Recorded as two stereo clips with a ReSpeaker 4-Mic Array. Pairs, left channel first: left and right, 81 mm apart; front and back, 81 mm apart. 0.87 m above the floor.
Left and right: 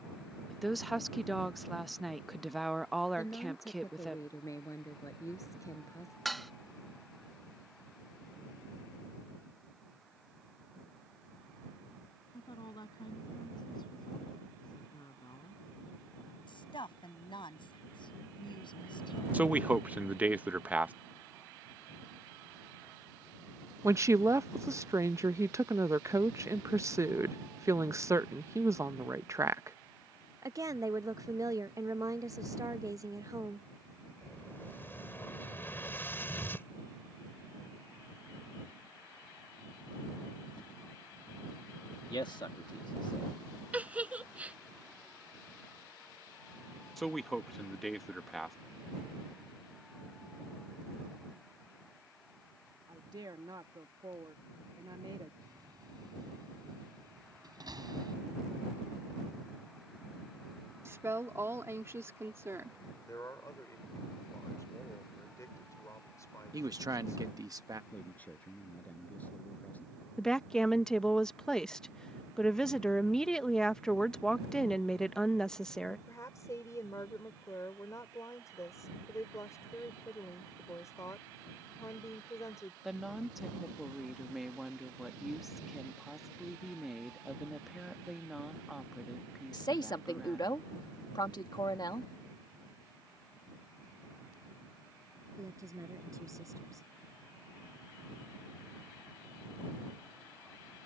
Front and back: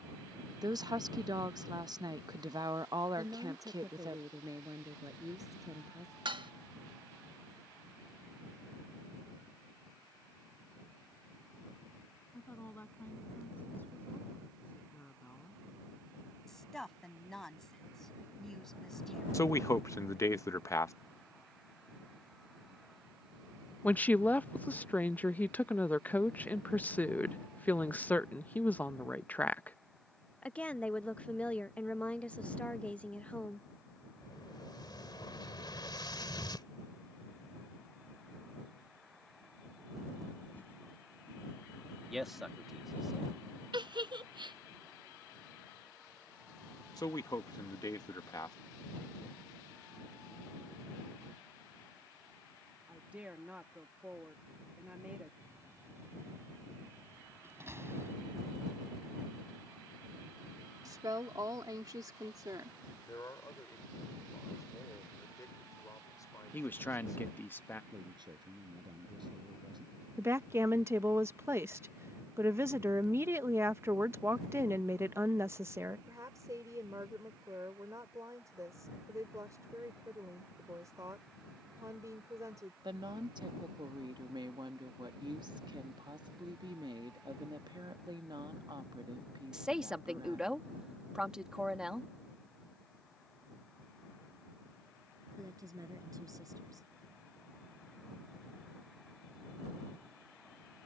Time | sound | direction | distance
0.5 | a woman speaking | straight behind | ?
3.2 | a woman speaking | 140° left | ?
6.2 | dishes clattering | straight behind | ?
12.3 | a woman speaking | 65° left | ?
16.5 | a woman speaking | 85° left | ?
19.3 | a man speaking | 25° right | ?
23.8 | a woman speaking | 60° right | ?
30.4 | a woman speaking | 70° right | ?
34.2 | an explosion | 25° left | ?
40.5 | typing on a keyboard | 70° left | ?
42.1 | a man speaking | 95° left | ?
43.7 | a giggle | 165° right | ?
47.0 | a man speaking | straight ahead | ?
52.9 | a woman speaking | 110° right | ?
55.4 | a door slam | 120° right | ?
60.9 | a woman speaking | 145° right | ?
63.1 | a man speaking | 45° left | ?
66.5 | a man speaking | 60° right | ?
67.9 | a man speaking | 160° left | ?
70.2 | a woman speaking | 165° left | ?
76.1 | a woman speaking | 135° left | ?
82.8 | a woman speaking | 175° right | ?
89.5 | a woman speaking | 100° left | ?
95.4 | a woman speaking | 135° right | ?